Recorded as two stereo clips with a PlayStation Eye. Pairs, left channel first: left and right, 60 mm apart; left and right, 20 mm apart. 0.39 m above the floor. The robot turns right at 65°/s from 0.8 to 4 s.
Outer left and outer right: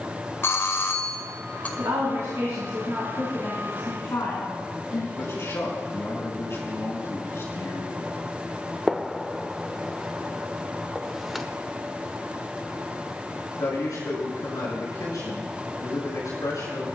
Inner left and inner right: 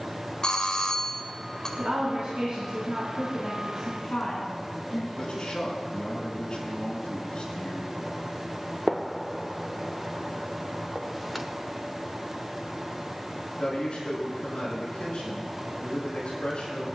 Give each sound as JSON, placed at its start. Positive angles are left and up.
{"t": 0.4, "sound": "a doorbell", "azimuth_deg": 85, "distance_m": 1.7}
{"t": 1.8, "sound": "a woman speaking", "azimuth_deg": -95, "distance_m": 3.0}
{"t": 5.2, "sound": "a man speaking", "side_deg": 55, "distance_m": 4.0}
{"t": 8.9, "sound": "a gunshot", "side_deg": 0, "distance_m": 0.7}
{"t": 13.6, "sound": "a man speaking", "side_deg": 75, "distance_m": 6.0}